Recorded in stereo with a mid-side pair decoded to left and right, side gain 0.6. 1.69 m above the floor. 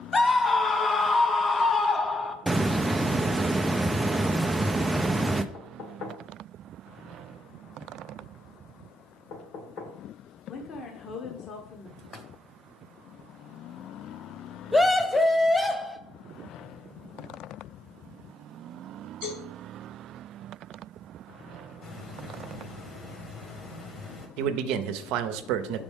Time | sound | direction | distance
0.1 | a scream | 25° left | 0.9 m
2.5 | a hiss | 15° right | 0.5 m
5.5 | knocking | 55° left | 1.7 m
10.5 | a woman speaking | 45° left | 1.2 m
12.0 | a splash | 25° left | 1.2 m
14.7 | a scream | 15° left | 1.1 m
19.2 | a cowbell | 50° left | 2 m
21.8 | a hiss | 40° left | 1.5 m
24.4 | a man speaking | 70° right | 0.7 m